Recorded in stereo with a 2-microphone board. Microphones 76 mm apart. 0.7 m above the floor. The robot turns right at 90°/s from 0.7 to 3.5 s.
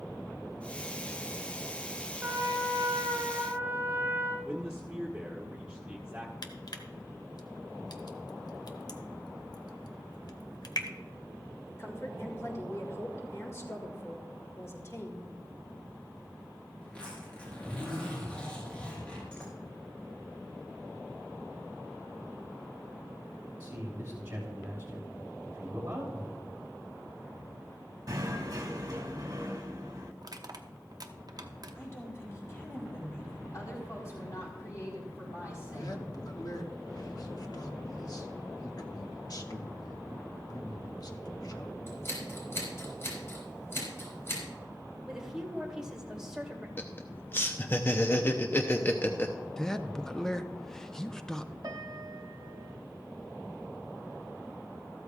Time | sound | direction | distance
2.2 | a trumpet | 150° right | 5 m
4.5 | a man speaking | 10° right (ahead or behind) | 1.2 m
6.4 | crushing | 65° left (ahead or behind) | 0.9 m
11.7 | a woman speaking | 40° left (ahead or behind) | 1.9 m
16.8 | a zipper | 15° left (ahead or behind) | 3.5 m
23.6 | a man speaking | 25° right (ahead or behind) | 6 m
28.1 | knocking | 55° right (ahead or behind) | 2.0 m
30.2 | crushing | 55° right (ahead or behind) | 0.7 m
31.8 | a woman speaking | 35° left (ahead or behind) | 4 m
33.5 | a woman speaking | 45° left (ahead or behind) | 4 m
35.7 | a man speaking | 55° left (ahead or behind) | 1.3 m
41.9 | scissors | 35° left (ahead or behind) | 4 m
45.1 | a woman speaking | 10° right (ahead or behind) | 2.5 m
46.8 | laughter | 25° left (ahead or behind) | 0.6 m
49.6 | a man speaking | 5° left (ahead or behind) | 0.6 m
51.6 | a piano | 60° right (ahead or behind) | 1.3 m